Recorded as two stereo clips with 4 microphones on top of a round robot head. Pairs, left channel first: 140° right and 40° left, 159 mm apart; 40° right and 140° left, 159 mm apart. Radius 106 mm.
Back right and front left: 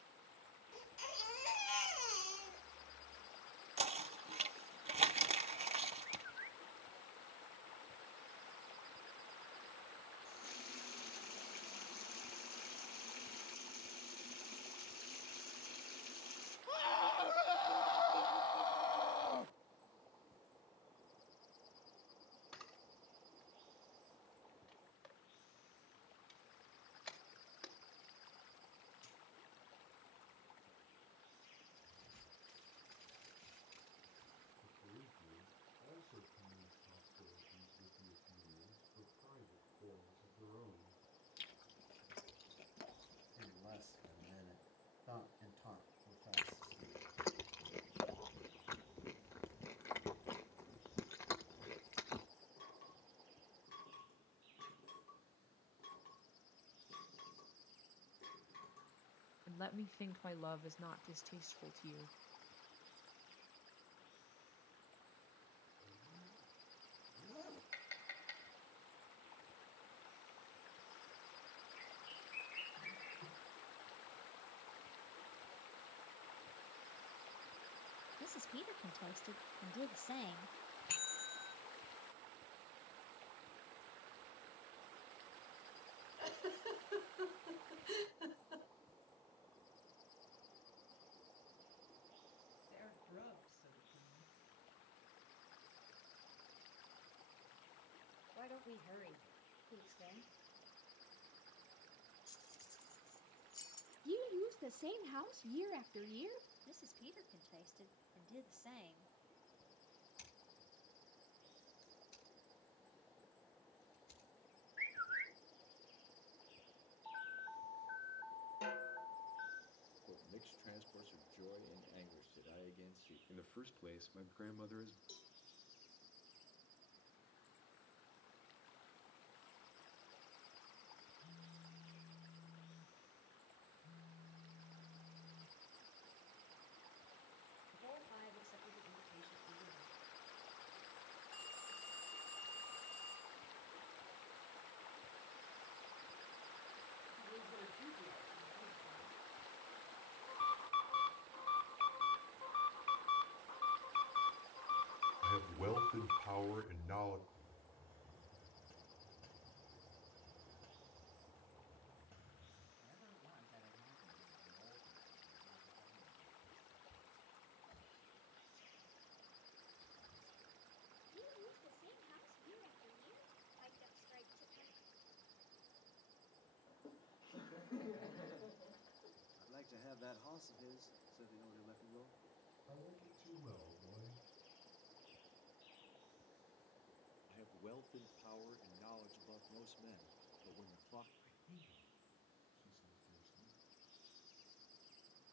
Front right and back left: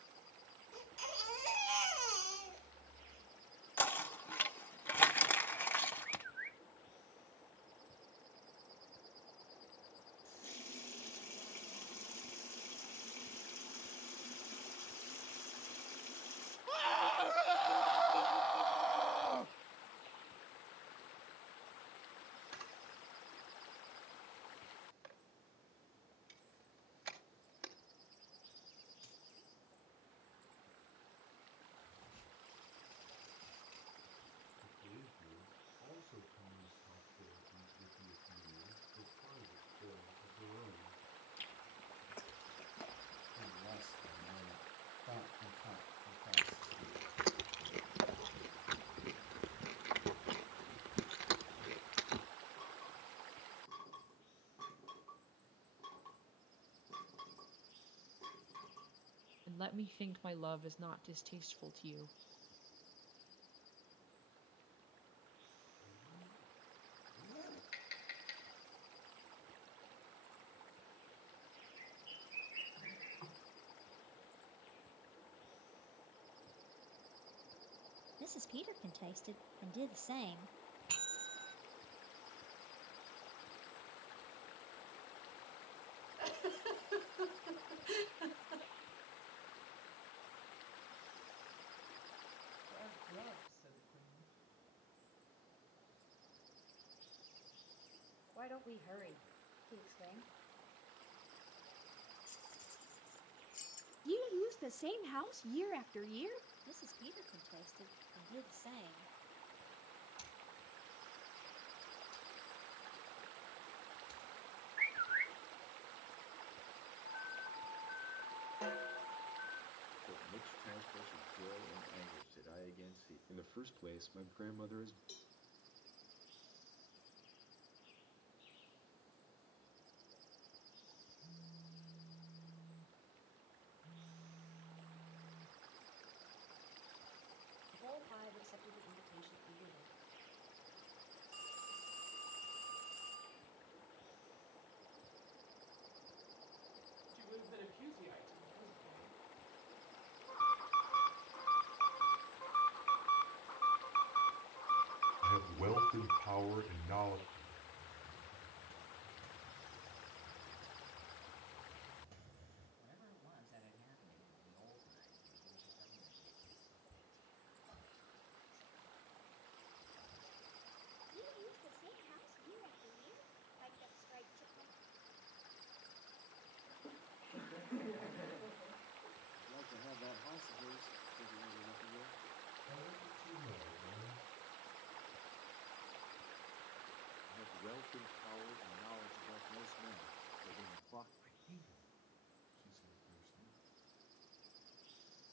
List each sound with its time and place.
0.7 s a baby crying: straight behind, 4 m
3.8 s knocking: 30° left, 0.6 m
6.0 s a bird: 35° left, 1.3 m
10.2 s a running tap: 115° right, 1.7 m
16.7 s a scream: 130° right, 1.0 m
22.5 s a camera shutter: 135° left, 2.5 m
29.0 s a dropped coin: 150° right, 5.5 m
31.8 s a crack: 140° right, 8.5 m
34.6 s a man speaking: 105° left, 3 m
41.4 s chewing: 120° right, 2.0 m
43.4 s a man speaking: 115° left, 4.5 m
46.3 s chewing: 145° left, 0.6 m
52.6 s knocking: 150° right, 10 m
59.5 s a woman speaking: 160° left, 0.8 m
65.8 s a zipper: 55° right, 3 m
67.7 s tapping: 65° right, 2.5 m
71.8 s a bird: 160° right, 3 m
78.2 s a woman speaking: straight behind, 0.9 m
80.9 s a bell: 160° right, 0.6 m
86.2 s a giggle: 105° left, 2.5 m
92.7 s a woman speaking: 145° right, 4.5 m
98.3 s a woman speaking: 120° right, 3.5 m
102.3 s keys jangling: 75° right, 1.0 m
104.0 s a woman speaking: 50° left, 0.8 m
106.7 s a woman speaking: 125° left, 1.3 m
110.2 s scissors: 160° right, 4.5 m
114.8 s a bird: 115° left, 2.5 m
117.0 s an alarm: 65° right, 2.5 m
118.6 s a snare drum: 145° right, 9.5 m
120.1 s a man speaking: 115° right, 1.6 m
123.3 s a man speaking: 150° left, 1.1 m
125.1 s a cowbell: 85° right, 3.5 m
131.2 s a phone buzzing: 110° right, 1.0 m
137.7 s a woman speaking: 170° right, 3.5 m
141.3 s a phone ringing: 175° right, 5.5 m
147.1 s a woman speaking: 135° left, 5.5 m
150.3 s an alarm: 105° right, 2.0 m
155.2 s a man speaking: 130° left, 3 m
157.3 s a hiss: 120° left, 5 m
162.8 s a man speaking: 120° left, 6 m
166.4 s whispering: 160° right, 2.5 m
171.1 s a woman speaking: 175° right, 3 m
176.7 s laughter: 105° right, 0.9 m
179.4 s a man speaking: 80° right, 1.2 m
182.7 s a man speaking: 125° left, 5.5 m
187.3 s a man speaking: 105° right, 1.1 m
191.2 s a man speaking: 165° left, 6.5 m